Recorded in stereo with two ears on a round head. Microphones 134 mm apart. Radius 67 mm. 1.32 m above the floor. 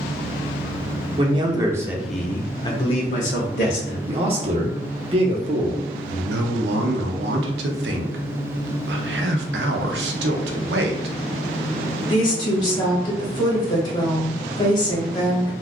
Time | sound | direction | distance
1.2 | a man speaking | 35° right (ahead or behind) | 0.9 m
4.1 | a man speaking | 40° right (ahead or behind) | 0.9 m
6.1 | a man speaking | 85° right | 0.7 m
12.1 | a woman speaking | 30° left (ahead or behind) | 1.3 m